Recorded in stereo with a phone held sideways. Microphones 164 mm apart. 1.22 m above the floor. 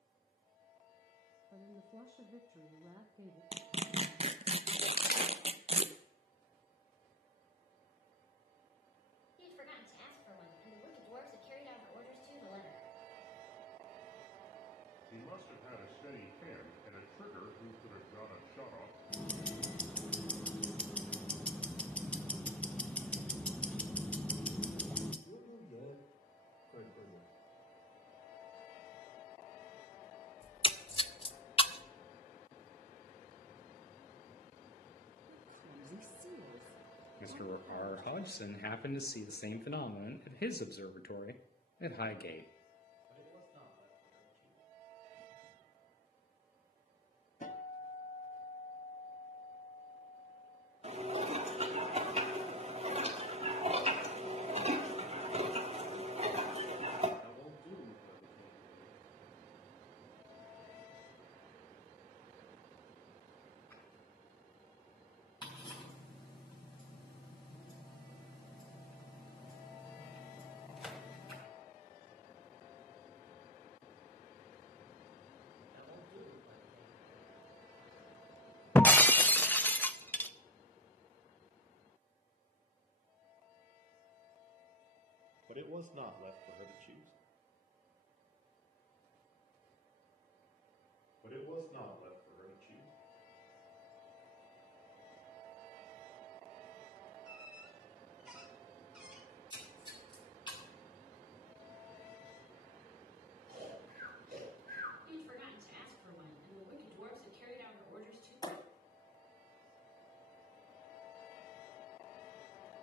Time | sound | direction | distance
1.5 | a woman speaking | 20° right (ahead or behind) | 1.3 m
3.5 | tearing paper | 40° right (ahead or behind) | 0.7 m
4.9 | a pop | 65° left (ahead or behind) | 2 m
9.4 | a woman speaking | 35° left (ahead or behind) | 6 m
15.1 | a man speaking | 15° left (ahead or behind) | 1.9 m
19.1 | ticking | 10° left (ahead or behind) | 1.0 m
25.2 | a man speaking | 45° left (ahead or behind) | 3.5 m
30.4 | a splash | 35° left (ahead or behind) | 0.5 m
35.3 | a woman speaking | 55° right (ahead or behind) | 1.3 m
37.2 | a man speaking | 75° left (ahead or behind) | 1.1 m
43.1 | a man speaking | 45° right (ahead or behind) | 5.5 m
47.4 | a guitar | 55° left (ahead or behind) | 1.3 m
50.8 | dishes clattering | 40° right (ahead or behind) | 1.6 m
57.2 | a man speaking | 30° left (ahead or behind) | 1.8 m
63.7 | a drawer | 15° left (ahead or behind) | 5.5 m
65.4 | ticking | 25° left (ahead or behind) | 5 m
70.8 | a gunshot | centre (ahead or behind) | 1.1 m
75.7 | a man speaking | 75° right (ahead or behind) | 5.5 m
78.8 | breaking glass | 10° left (ahead or behind) | 0.6 m
85.5 | a man speaking | 50° right (ahead or behind) | 1.3 m
91.2 | a man speaking | 45° left (ahead or behind) | 5 m
97.3 | a squeak | 5° right (ahead or behind) | 2.5 m
99.3 | a splash | 30° left (ahead or behind) | 3.5 m
103.5 | snoring | 60° right (ahead or behind) | 4 m
105.1 | a woman speaking | 65° right (ahead or behind) | 7.5 m
108.4 | a thud | 25° left (ahead or behind) | 1.6 m